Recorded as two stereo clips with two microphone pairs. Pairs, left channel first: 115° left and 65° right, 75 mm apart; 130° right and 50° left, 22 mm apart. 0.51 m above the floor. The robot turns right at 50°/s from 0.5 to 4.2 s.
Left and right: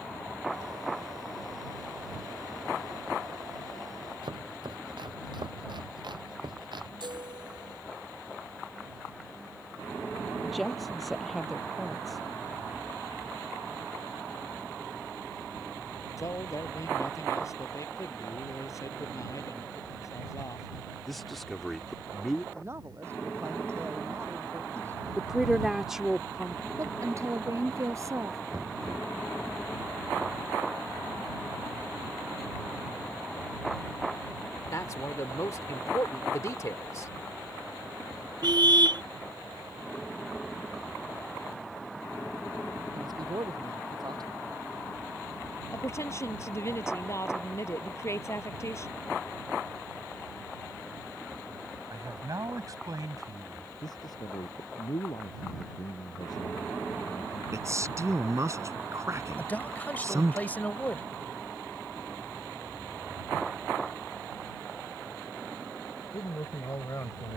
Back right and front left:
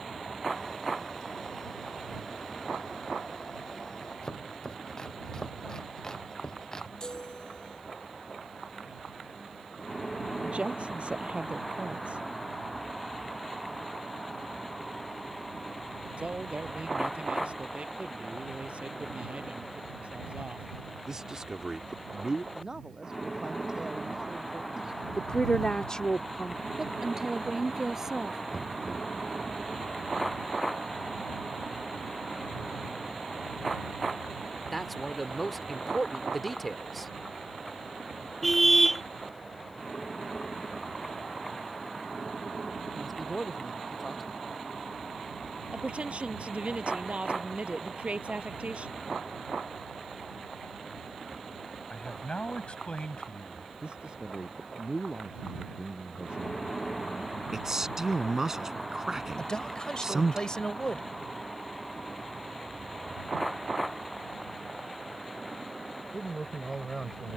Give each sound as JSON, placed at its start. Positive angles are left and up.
{"t": 4.2, "sound": "chopping", "azimuth_deg": -70}
{"t": 7.0, "sound": "a chime", "azimuth_deg": -75}
{"t": 10.4, "sound": "a woman speaking", "azimuth_deg": 25}
{"t": 16.2, "sound": "a man speaking", "azimuth_deg": 65}
{"t": 21.1, "sound": "a man speaking", "azimuth_deg": 25}
{"t": 22.5, "sound": "a man speaking", "azimuth_deg": -15}
{"t": 25.2, "sound": "a woman speaking", "azimuth_deg": -150}
{"t": 26.8, "sound": "a woman speaking", "azimuth_deg": -20}
{"t": 28.5, "sound": "knocking", "azimuth_deg": -20}
{"t": 34.7, "sound": "a man speaking", "azimuth_deg": 145}
{"t": 38.4, "sound": "a car horn", "azimuth_deg": -45}
{"t": 43.0, "sound": "a man speaking", "azimuth_deg": -45}
{"t": 45.7, "sound": "a woman speaking", "azimuth_deg": 60}
{"t": 51.9, "sound": "a man speaking", "azimuth_deg": -100}
{"t": 53.8, "sound": "a man speaking", "azimuth_deg": 85}
{"t": 57.5, "sound": "a man speaking", "azimuth_deg": -20}
{"t": 59.4, "sound": "a man speaking", "azimuth_deg": 180}
{"t": 66.1, "sound": "a man speaking", "azimuth_deg": 150}